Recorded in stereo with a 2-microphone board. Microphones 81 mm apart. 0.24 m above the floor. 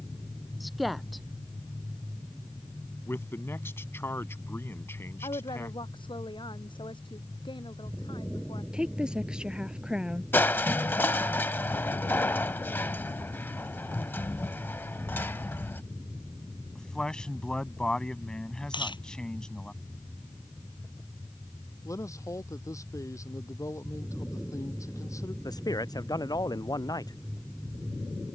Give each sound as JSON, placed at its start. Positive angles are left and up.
{"t": 0.6, "sound": "a woman speaking", "side_deg": 0}
{"t": 3.1, "sound": "a man speaking", "side_deg": 30}
{"t": 5.2, "sound": "a woman speaking", "side_deg": 85}
{"t": 8.7, "sound": "a woman speaking", "side_deg": -10}
{"t": 10.3, "sound": "crushing", "side_deg": 25}
{"t": 16.8, "sound": "a man speaking", "side_deg": 10}
{"t": 18.7, "sound": "chewing", "side_deg": 75}
{"t": 21.9, "sound": "a man speaking", "side_deg": 40}
{"t": 25.4, "sound": "a man speaking", "side_deg": 50}